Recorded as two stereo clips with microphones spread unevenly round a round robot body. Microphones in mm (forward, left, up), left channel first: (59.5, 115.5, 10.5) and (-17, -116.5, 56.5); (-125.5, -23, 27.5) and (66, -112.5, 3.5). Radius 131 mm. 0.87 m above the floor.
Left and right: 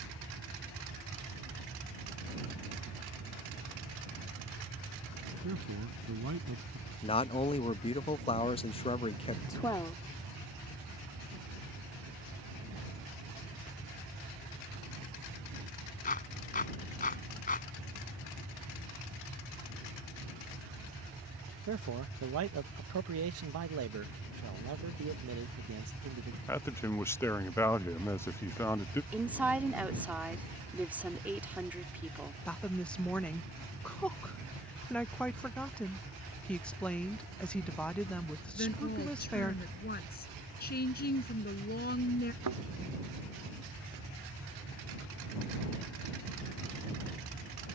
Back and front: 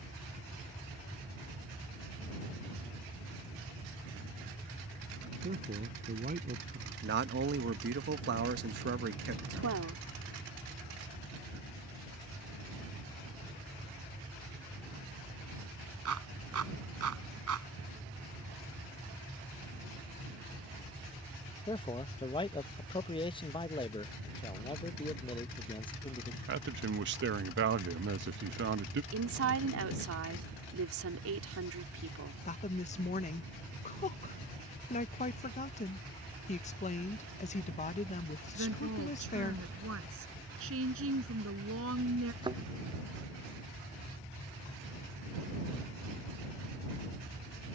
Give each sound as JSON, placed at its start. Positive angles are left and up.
{"t": 5.4, "sound": "a man speaking", "azimuth_deg": -75}
{"t": 7.0, "sound": "a man speaking", "azimuth_deg": 10}
{"t": 9.5, "sound": "a woman speaking", "azimuth_deg": -5}
{"t": 16.1, "sound": "a clap", "azimuth_deg": 10}
{"t": 21.7, "sound": "a man speaking", "azimuth_deg": -135}
{"t": 26.5, "sound": "a man speaking", "azimuth_deg": 0}
{"t": 29.1, "sound": "a woman speaking", "azimuth_deg": -20}
{"t": 32.5, "sound": "a woman speaking", "azimuth_deg": 130}
{"t": 38.5, "sound": "a woman speaking", "azimuth_deg": 20}
{"t": 42.4, "sound": "a thud", "azimuth_deg": -95}